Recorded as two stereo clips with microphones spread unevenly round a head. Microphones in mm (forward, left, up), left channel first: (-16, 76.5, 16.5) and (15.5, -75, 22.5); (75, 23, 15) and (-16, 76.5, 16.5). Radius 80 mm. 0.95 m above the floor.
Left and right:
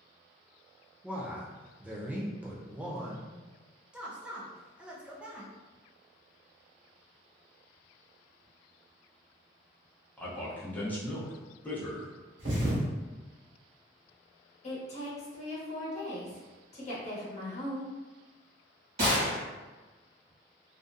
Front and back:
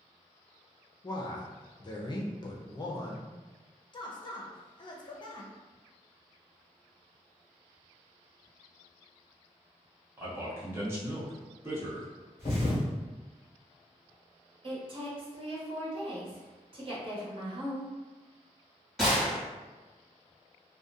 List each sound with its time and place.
1.0 s a man speaking: straight ahead, 0.6 m
3.9 s a woman speaking: 5° left, 0.6 m
10.2 s a man speaking: 155° left, 0.8 m
12.4 s a thud: 65° right, 1.1 m
14.6 s a woman speaking: 135° left, 1.0 m
19.0 s a gunshot: 120° right, 1.6 m